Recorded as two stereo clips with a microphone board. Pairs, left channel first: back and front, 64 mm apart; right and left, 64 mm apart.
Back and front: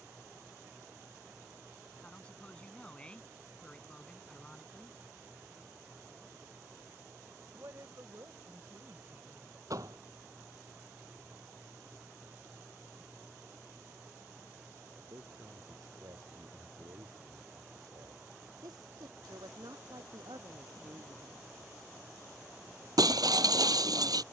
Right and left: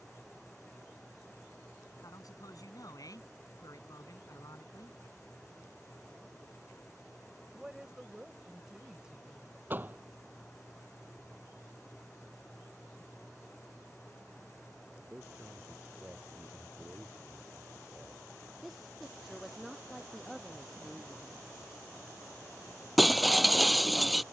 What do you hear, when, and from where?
2.0 s a man speaking: 105° right
7.5 s a woman speaking: 15° left
9.7 s a door slam: 30° left
15.1 s a man speaking: 20° left
18.6 s a woman speaking: straight ahead
23.0 s breaking glass: straight ahead